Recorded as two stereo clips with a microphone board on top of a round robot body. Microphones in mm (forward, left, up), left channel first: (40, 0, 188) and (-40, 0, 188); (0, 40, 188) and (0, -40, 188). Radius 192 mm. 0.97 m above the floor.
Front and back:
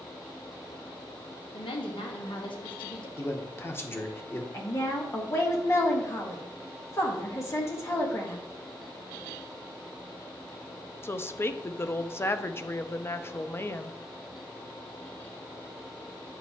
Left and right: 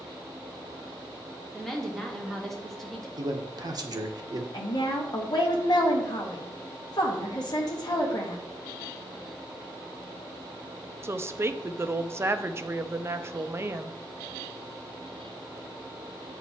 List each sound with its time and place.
1.5 s a woman speaking: 5° left, 1.4 m
3.2 s a man speaking: 55° right, 1.3 m
4.5 s a woman speaking: 55° left, 1.3 m
11.0 s a woman speaking: 45° right, 0.7 m